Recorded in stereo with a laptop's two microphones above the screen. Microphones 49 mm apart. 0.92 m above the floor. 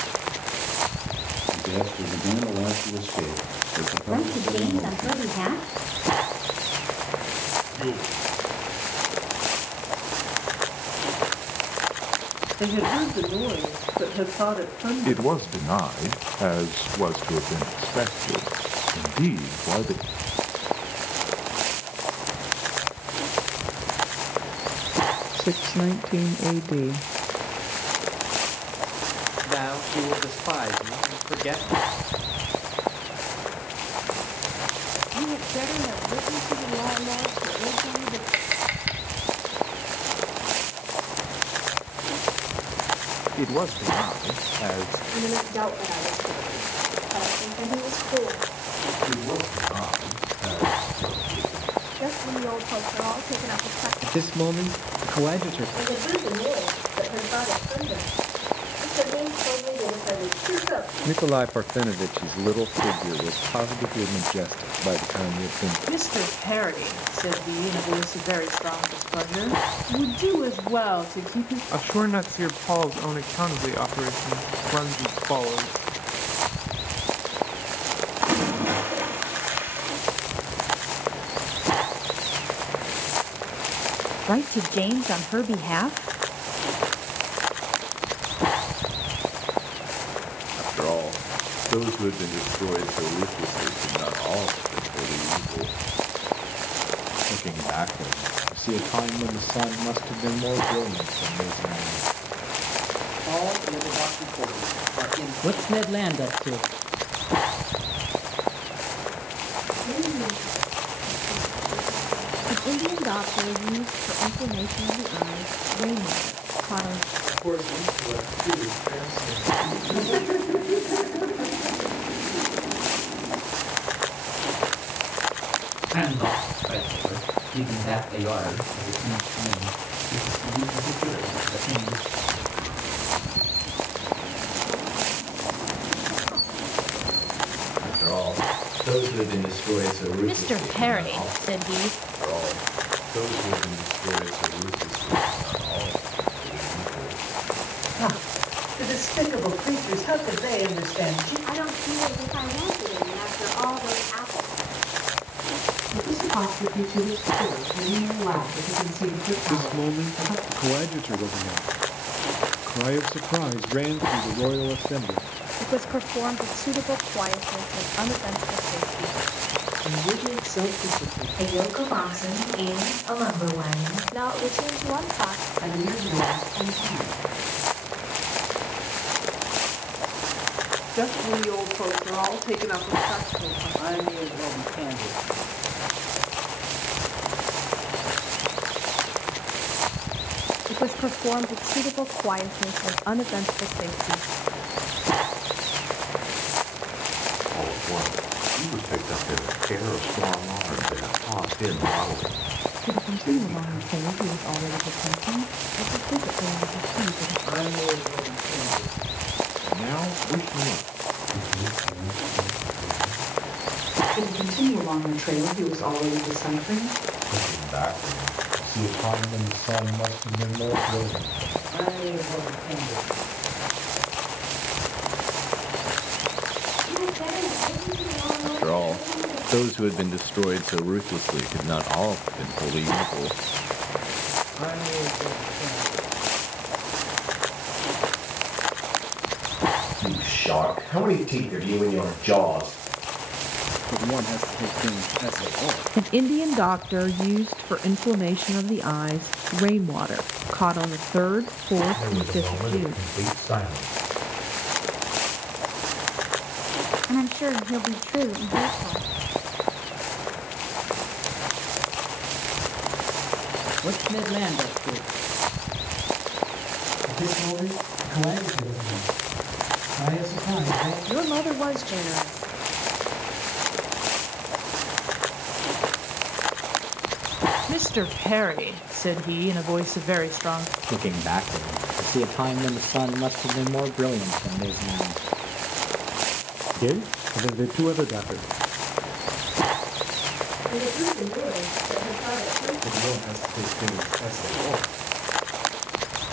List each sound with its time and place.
1.5 s a man speaking: 20° right (ahead or behind), 1.8 m
4.1 s a woman speaking: centre (ahead or behind), 2 m
7.7 s a man speaking: 25° right (ahead or behind), 6 m
12.6 s a woman speaking: 55° right (ahead or behind), 2.5 m
15.1 s a man speaking: 30° left (ahead or behind), 1.0 m
25.4 s a woman speaking: 5° left (ahead or behind), 0.5 m
29.4 s a man speaking: 15° left (ahead or behind), 1.8 m
35.1 s a woman speaking: 5° right (ahead or behind), 2.5 m
38.3 s tapping: 35° right (ahead or behind), 1.1 m
43.4 s a man speaking: 65° left (ahead or behind), 0.6 m
45.1 s a woman speaking: 80° right, 3 m
49.0 s a man speaking: 10° left (ahead or behind), 8.5 m
52.0 s a woman speaking: 80° right, 1.3 m
54.0 s a man speaking: 25° right (ahead or behind), 0.9 m
55.8 s a woman speaking: 65° right (ahead or behind), 5 m
61.0 s a man speaking: 35° right (ahead or behind), 0.5 m
65.9 s a woman speaking: 70° left (ahead or behind), 2.5 m
71.7 s a woman speaking: 40° left (ahead or behind), 1.0 m
78.2 s a splash: 45° right (ahead or behind), 2 m
84.3 s a woman speaking: 40° left (ahead or behind), 1.0 m
90.6 s a man speaking: 50° left (ahead or behind), 2 m
97.3 s a man speaking: 35° left (ahead or behind), 1.2 m
103.3 s a man speaking: 5° left (ahead or behind), 2.5 m
105.4 s a man speaking: centre (ahead or behind), 1.0 m
109.8 s a woman speaking: 10° left (ahead or behind), 8.5 m
112.5 s a woman speaking: 10° right (ahead or behind), 0.9 m
117.2 s a man speaking: 15° left (ahead or behind), 7.5 m
119.6 s laughter: 40° left (ahead or behind), 2 m
125.9 s a man speaking: 5° right (ahead or behind), 9 m
132.1 s a squeak: 70° right (ahead or behind), 0.8 m
137.8 s a man speaking: 10° left (ahead or behind), 6.5 m
140.2 s a woman speaking: 25° left (ahead or behind), 1.3 m
142.0 s a man speaking: 10° right (ahead or behind), 4 m
148.0 s a man speaking: 80° left, 5 m
151.4 s a woman speaking: 45° left (ahead or behind), 3 m
155.9 s a woman speaking: 5° left (ahead or behind), 9 m
159.4 s a man speaking: 30° left (ahead or behind), 0.9 m
165.6 s a woman speaking: 10° left (ahead or behind), 1.5 m
169.8 s a woman speaking: 5° left (ahead or behind), 2 m
171.4 s a woman speaking: 15° right (ahead or behind), 5 m
174.1 s a woman speaking: 25° right (ahead or behind), 3.5 m
175.5 s a woman speaking: 70° right (ahead or behind), 6 m
181.0 s a woman speaking: 20° left (ahead or behind), 2.5 m
183.8 s a woman speaking: 35° right (ahead or behind), 2.5 m
190.7 s a woman speaking: 50° left (ahead or behind), 0.8 m
197.5 s a man speaking: 20° left (ahead or behind), 2.5 m
202.8 s a woman speaking: 45° left (ahead or behind), 1.3 m
207.4 s a woman speaking: 5° left (ahead or behind), 9 m
209.7 s a man speaking: 55° left (ahead or behind), 1.4 m
211.3 s a man speaking: 45° right (ahead or behind), 8 m
214.1 s a woman speaking: 20° left (ahead or behind), 4.5 m
217.3 s a man speaking: 40° left (ahead or behind), 4 m
221.7 s a woman speaking: 20° right (ahead or behind), 4 m
226.9 s a woman speaking: 25° right (ahead or behind), 7 m
228.4 s a man speaking: 35° left (ahead or behind), 0.7 m
234.6 s a woman speaking: 70° left (ahead or behind), 4.5 m
240.0 s a man speaking: 25° left (ahead or behind), 5.5 m
243.9 s a man speaking: 60° left (ahead or behind), 1.1 m
246.0 s a woman speaking: 40° right (ahead or behind), 0.7 m
251.9 s a man speaking: 40° left (ahead or behind), 5.5 m
257.1 s a woman speaking: 45° right (ahead or behind), 1.1 m
263.8 s a man speaking: 35° right (ahead or behind), 1.5 m
267.1 s a man speaking: 70° right (ahead or behind), 6 m
271.1 s a woman speaking: centre (ahead or behind), 1.5 m
277.7 s a woman speaking: 50° right (ahead or behind), 1.0 m
280.9 s a man speaking: 40° right (ahead or behind), 1.2 m
286.8 s a man speaking: 60° right (ahead or behind), 1.0 m
290.7 s a woman speaking: 25° right (ahead or behind), 9 m
292.8 s a man speaking: 65° right (ahead or behind), 3 m